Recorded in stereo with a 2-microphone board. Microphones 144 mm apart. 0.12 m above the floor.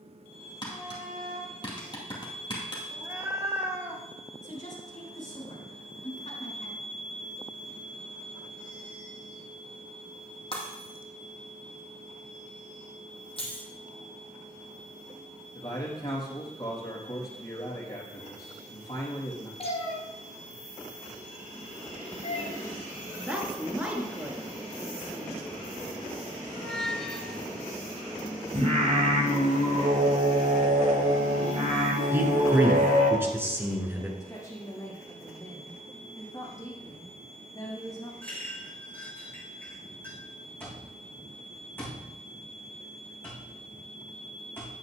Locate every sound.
0.6 s tapping: 30° left (ahead or behind), 2.5 m
2.9 s a cat meowing: 20° right (ahead or behind), 1.1 m
4.4 s a woman speaking: 60° left (ahead or behind), 3 m
10.5 s breaking glass: 40° left (ahead or behind), 2.5 m
15.6 s a man speaking: 30° left (ahead or behind), 4 m
19.6 s a cat meowing: 45° left (ahead or behind), 1.4 m
23.2 s a woman speaking: 10° right (ahead or behind), 2.0 m
26.5 s a squeak: 5° left (ahead or behind), 0.6 m
28.5 s singing: 55° right (ahead or behind), 1.6 m
32.1 s a man speaking: 15° right (ahead or behind), 1.4 m
34.2 s a woman speaking: 25° left (ahead or behind), 4.5 m
38.2 s a clink: 15° left (ahead or behind), 4 m
40.6 s an alarm clock: 15° left (ahead or behind), 3.5 m